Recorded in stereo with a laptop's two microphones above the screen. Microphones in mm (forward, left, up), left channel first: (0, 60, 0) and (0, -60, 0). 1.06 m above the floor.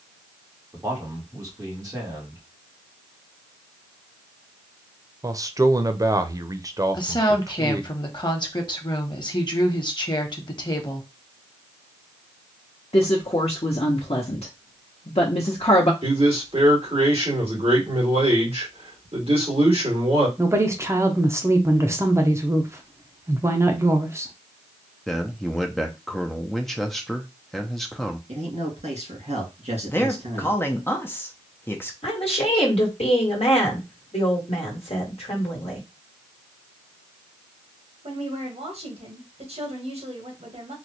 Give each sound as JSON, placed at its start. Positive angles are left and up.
{"t": 0.7, "sound": "a man speaking", "side_deg": -30, "distance_m": 1.3}
{"t": 5.2, "sound": "a man speaking", "side_deg": -30, "distance_m": 0.5}
{"t": 6.9, "sound": "a woman speaking", "side_deg": 40, "distance_m": 1.0}
{"t": 12.9, "sound": "a woman speaking", "side_deg": 55, "distance_m": 0.9}
{"t": 16.0, "sound": "a man speaking", "side_deg": -55, "distance_m": 2.0}
{"t": 20.4, "sound": "a woman speaking", "side_deg": -25, "distance_m": 0.7}
{"t": 25.1, "sound": "a man speaking", "side_deg": 0, "distance_m": 0.5}
{"t": 28.3, "sound": "a man speaking", "side_deg": -70, "distance_m": 2.0}
{"t": 29.9, "sound": "a man speaking", "side_deg": 20, "distance_m": 0.6}
{"t": 32.0, "sound": "a woman speaking", "side_deg": 55, "distance_m": 1.4}
{"t": 38.0, "sound": "a woman speaking", "side_deg": -65, "distance_m": 1.4}